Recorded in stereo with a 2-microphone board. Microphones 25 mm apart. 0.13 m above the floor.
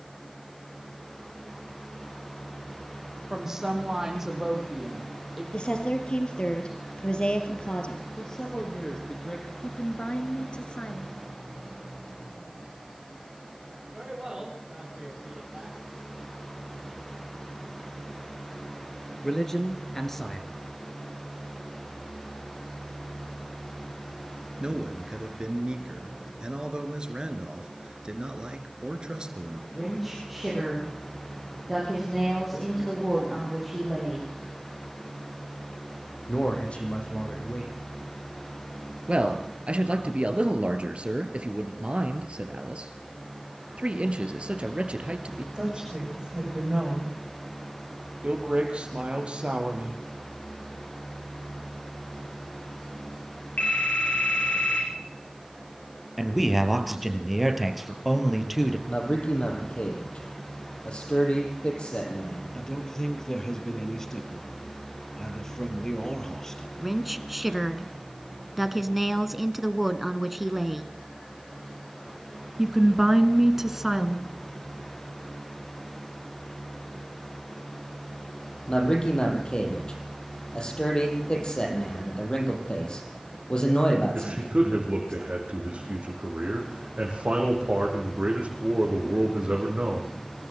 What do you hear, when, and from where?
3.3 s a woman speaking: 20° right (ahead or behind), 5 m; by 5.4 s 10° right (ahead or behind), 5 m
5.5 s a woman speaking: 45° left (ahead or behind), 2.5 m
8.2 s a woman speaking: 35° left (ahead or behind), 3.5 m
9.6 s a woman speaking: 50° left (ahead or behind), 1.8 m
13.9 s a man speaking: 5° right (ahead or behind), 8.5 m
19.2 s a man speaking: 15° left (ahead or behind), 2.0 m
24.6 s a man speaking: 35° right (ahead or behind), 2.5 m
29.7 s a woman speaking: centre (ahead or behind), 6.5 m
36.3 s a man speaking: 55° left (ahead or behind), 4.5 m
39.1 s a man speaking: 55° right (ahead or behind), 2 m
45.5 s a woman speaking: 40° right (ahead or behind), 9 m
48.2 s a man speaking: 55° right (ahead or behind), 4 m
53.6 s a phone ringing: 75° left (ahead or behind), 5 m
56.2 s a man speaking: 5° right (ahead or behind), 2.5 m
58.9 s a man speaking: 50° left (ahead or behind), 4 m
62.5 s a man speaking: 20° left (ahead or behind), 3 m
66.8 s a woman speaking: 5° right (ahead or behind), 1.1 m
72.6 s a woman speaking: 15° right (ahead or behind), 1.5 m
78.7 s a man speaking: 40° left (ahead or behind), 5 m
84.1 s a man speaking: 60° right (ahead or behind), 5.5 m